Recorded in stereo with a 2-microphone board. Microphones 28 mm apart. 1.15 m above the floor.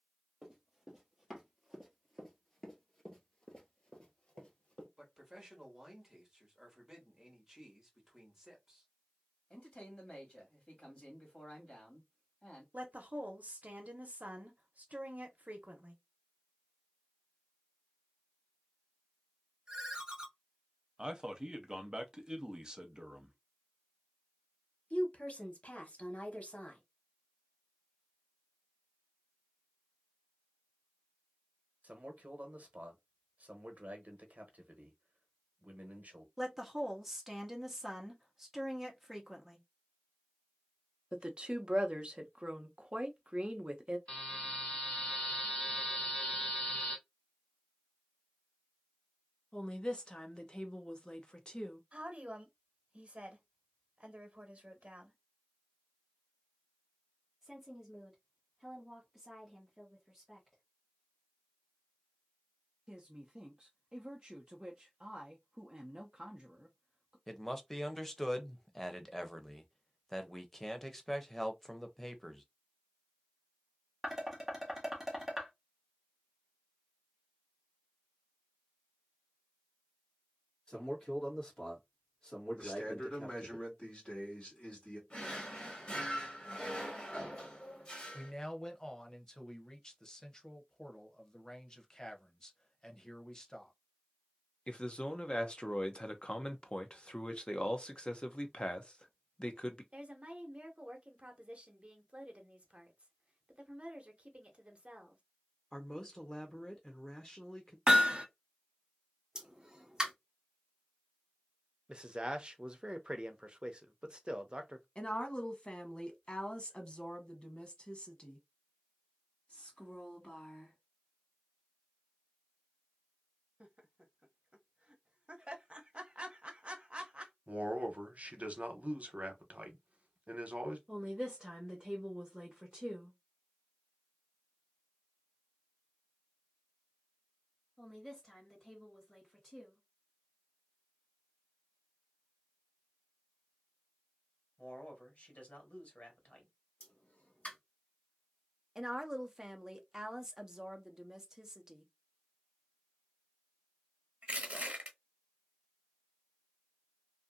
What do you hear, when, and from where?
0.4 s running footsteps: 10° right (ahead or behind), 1.8 m; by 4.9 s 45° left (ahead or behind), 1.6 m
5.0 s a man speaking: 10° right (ahead or behind), 1.5 m
9.5 s a man speaking: 45° left (ahead or behind), 2 m
12.7 s a woman speaking: 70° right (ahead or behind), 0.6 m
19.7 s a ringtone: 25° right (ahead or behind), 0.7 m
21.0 s a man speaking: 30° right (ahead or behind), 0.7 m
24.9 s a woman speaking: 60° left (ahead or behind), 1.1 m
31.8 s a man speaking: 75° right (ahead or behind), 0.8 m
36.4 s a woman speaking: 10° right (ahead or behind), 1.0 m
41.1 s a woman speaking: 40° right (ahead or behind), 0.7 m
44.1 s a buzzer: 45° left (ahead or behind), 2 m
49.5 s a woman speaking: 30° left (ahead or behind), 0.7 m
51.9 s a woman speaking: 55° right (ahead or behind), 0.9 m
57.4 s a woman speaking: 10° right (ahead or behind), 1.0 m
62.9 s a woman speaking: 30° right (ahead or behind), 0.6 m
67.3 s a man speaking: 10° left (ahead or behind), 0.6 m
74.0 s dishes clattering: 10° right (ahead or behind), 1.2 m
80.7 s a man speaking: 25° left (ahead or behind), 1.5 m
82.6 s a man speaking: 50° left (ahead or behind), 1.9 m
85.1 s a drawer: 45° left (ahead or behind), 1.1 m
88.1 s a man speaking: 25° left (ahead or behind), 0.7 m
94.7 s a man speaking: 35° left (ahead or behind), 0.6 m
99.9 s a woman speaking: 50° right (ahead or behind), 0.9 m
105.7 s a man speaking: 25° left (ahead or behind), 0.6 m
107.9 s hammering: 35° right (ahead or behind), 0.7 m
109.3 s a pop: 25° right (ahead or behind), 0.9 m
111.9 s a man speaking: 35° right (ahead or behind), 0.5 m
115.0 s a woman speaking: 40° left (ahead or behind), 0.9 m
119.5 s a woman speaking: 45° left (ahead or behind), 2 m
123.6 s laughter: 40° right (ahead or behind), 0.6 m
127.5 s a man speaking: 60° right (ahead or behind), 0.8 m
130.9 s a woman speaking: 25° right (ahead or behind), 1.1 m
137.8 s a woman speaking: 15° left (ahead or behind), 1.7 m
144.6 s a man speaking: 65° left (ahead or behind), 1.4 m
146.8 s a pop: 65° left (ahead or behind), 1.5 m
148.8 s a woman speaking: 20° right (ahead or behind), 0.6 m
154.2 s crushing: 70° right (ahead or behind), 0.9 m